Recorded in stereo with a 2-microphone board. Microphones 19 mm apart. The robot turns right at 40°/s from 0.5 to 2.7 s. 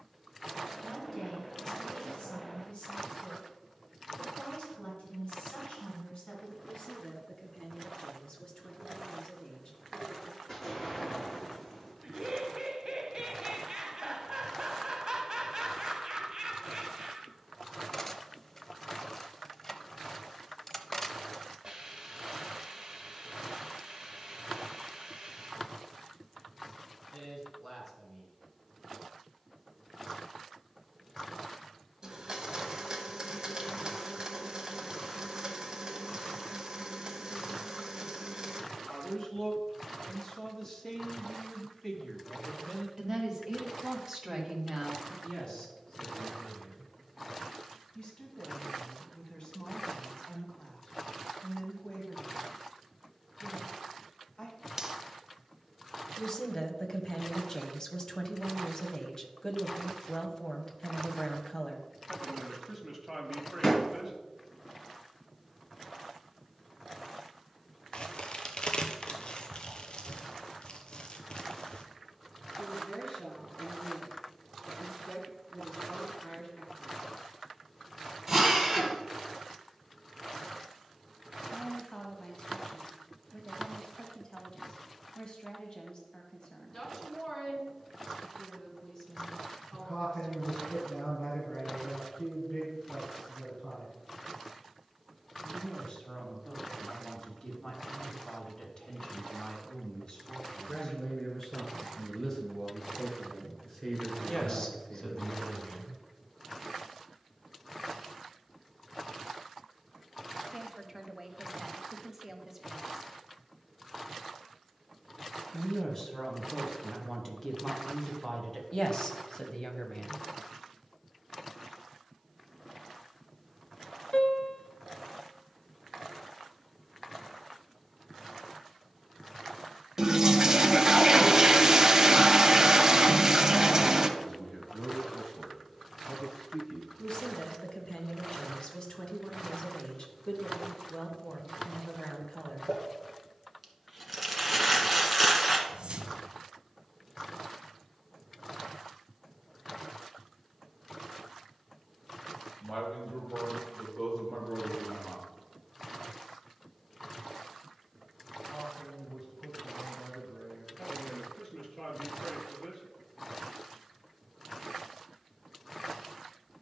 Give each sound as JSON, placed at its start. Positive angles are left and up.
{"t": 0.8, "sound": "a woman speaking", "azimuth_deg": 5, "distance_m": 2.5}
{"t": 6.7, "sound": "a woman speaking", "side_deg": 45, "distance_m": 2.5}
{"t": 10.5, "sound": "an explosion", "side_deg": 25, "distance_m": 3.5}
{"t": 12.0, "sound": "laughter", "side_deg": -40, "distance_m": 1.2}
{"t": 17.9, "sound": "cutlery clinking", "side_deg": 15, "distance_m": 0.6}
{"t": 21.6, "sound": "a hiss", "side_deg": -40, "distance_m": 1.9}
{"t": 27.1, "sound": "a man speaking", "side_deg": 10, "distance_m": 3.5}
{"t": 32.0, "sound": "a blender", "side_deg": -40, "distance_m": 1.3}
{"t": 38.7, "sound": "a man speaking", "side_deg": 20, "distance_m": 1.6}
{"t": 43.0, "sound": "a woman speaking", "side_deg": -20, "distance_m": 1.2}
{"t": 45.2, "sound": "a man speaking", "side_deg": 40, "distance_m": 4.5}
{"t": 48.0, "sound": "a woman speaking", "side_deg": 45, "distance_m": 2.0}
{"t": 54.8, "sound": "cutlery clinking", "side_deg": -30, "distance_m": 0.6}
{"t": 56.2, "sound": "a woman speaking", "side_deg": 30, "distance_m": 1.3}
{"t": 62.1, "sound": "a man speaking", "side_deg": -15, "distance_m": 1.8}
{"t": 63.6, "sound": "a door slam", "side_deg": 30, "distance_m": 1.9}
{"t": 67.9, "sound": "a crack", "side_deg": 60, "distance_m": 0.9}
{"t": 72.5, "sound": "a woman speaking", "side_deg": 40, "distance_m": 3.5}
{"t": 78.3, "sound": "a drill", "side_deg": -10, "distance_m": 2.0}
{"t": 81.5, "sound": "a woman speaking", "side_deg": 40, "distance_m": 1.3}
{"t": 86.7, "sound": "a woman speaking", "side_deg": 30, "distance_m": 2.5}
{"t": 89.7, "sound": "a man speaking", "side_deg": 55, "distance_m": 4.0}
{"t": 95.4, "sound": "a woman speaking", "side_deg": 35, "distance_m": 1.6}
{"t": 100.7, "sound": "a man speaking", "side_deg": 20, "distance_m": 3.5}
{"t": 104.2, "sound": "a man speaking", "side_deg": 35, "distance_m": 1.6}
{"t": 110.5, "sound": "a woman speaking", "side_deg": -20, "distance_m": 1.0}
{"t": 115.5, "sound": "a woman speaking", "side_deg": 15, "distance_m": 2.0}
{"t": 118.7, "sound": "a man speaking", "side_deg": 30, "distance_m": 1.1}
{"t": 124.1, "sound": "a piano", "side_deg": 50, "distance_m": 0.8}
{"t": 130.0, "sound": "a toilet flushing", "side_deg": -35, "distance_m": 0.6}
{"t": 134.2, "sound": "a man speaking", "side_deg": -10, "distance_m": 1.4}
{"t": 137.0, "sound": "a woman speaking", "side_deg": 45, "distance_m": 1.7}
{"t": 142.7, "sound": "crumpling", "side_deg": 0, "distance_m": 1.3}
{"t": 145.7, "sound": "a whoosh", "side_deg": -60, "distance_m": 0.5}
{"t": 152.6, "sound": "a man speaking", "side_deg": 30, "distance_m": 4.0}
{"t": 158.3, "sound": "a man speaking", "side_deg": -15, "distance_m": 2.0}
{"t": 160.8, "sound": "a man speaking", "side_deg": 40, "distance_m": 4.0}